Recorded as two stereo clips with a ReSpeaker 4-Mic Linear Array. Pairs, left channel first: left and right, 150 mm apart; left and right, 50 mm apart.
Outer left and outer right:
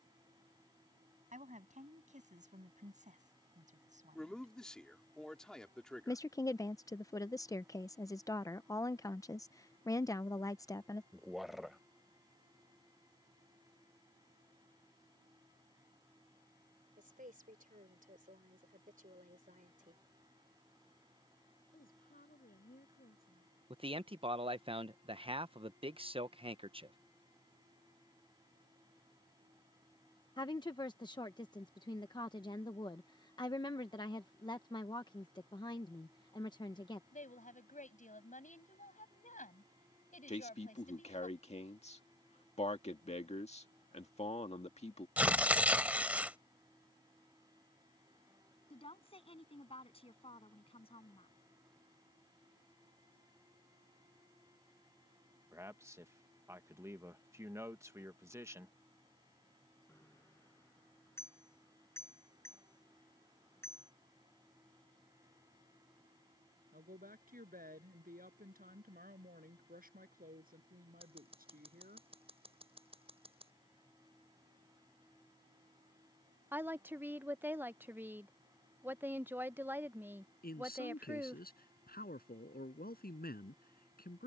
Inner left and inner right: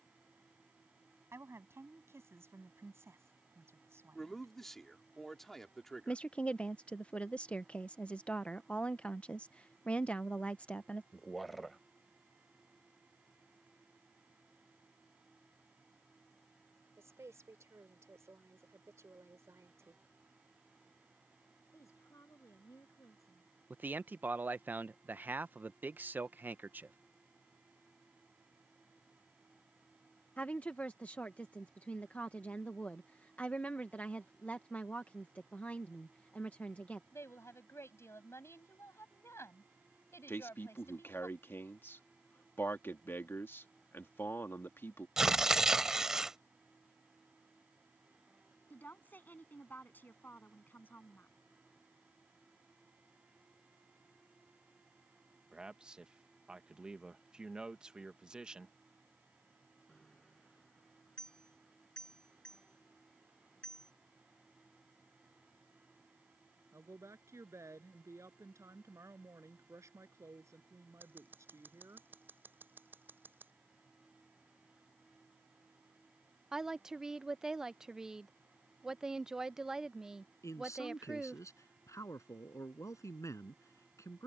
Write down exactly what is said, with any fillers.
I will have ten kisses from the princess, answered the swine. Remove the sear, or tie up the trigger. Mister King advanced to the foot of the staircase as his daughter, all unconscious, ran down with a light step and a... Guarra. His face returned to its lines of habitual anxiety. He's probably a new person. With the empty bottle, I found the half of a big silk handkerchief. Having traversed the short distance between the cottage and the wood, I remembered that I had left my walking stick behind me and returned to get it. They will have a great deal of money and you will have none. It is Chase people who carry canes, bark at beggars, and fawn on the people. You don't say anything about it to your father when he comes home now. Perhaps if I could leave a few notes for your physician. I'll go back to your bed and be up in time tomorrow morning to brush my clothes and clean my boots. Do you hear? I like to read what they like to read. What they enjoyed delighted me. In what they approved. In some cases, powerful or wealthy men can bring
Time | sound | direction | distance
1.3 | a woman speaking | 55° right (ahead or behind) | ?
4.2 | a man speaking | 5° left (ahead or behind) | ?
6.1 | a woman speaking | 20° left (ahead or behind) | ?
11.1 | a man speaking | centre (ahead or behind) | ?
17.0 | a woman speaking | 65° right (ahead or behind) | ?
21.7 | a woman speaking | 70° left (ahead or behind) | ?
23.7 | a man speaking | 35° right (ahead or behind) | ?
30.4 | a woman speaking | 30° left (ahead or behind) | ?
37.1 | a woman speaking | 60° left (ahead or behind) | ?
40.3 | a man speaking | 45° left (ahead or behind) | ?
45.2 | tearing paper | 10° right (ahead or behind) | ?
48.7 | a woman speaking | 40° left (ahead or behind) | ?
55.5 | a man speaking | 20° right (ahead or behind) | ?
59.9 | a bicycle bell | 15° left (ahead or behind) | ?
66.7 | a woman speaking | 70° right (ahead or behind) | ?
71.0 | scissors | 40° right (ahead or behind) | ?
76.5 | a woman speaking | 15° right (ahead or behind) | ?
80.4 | a man speaking | 80° left | ?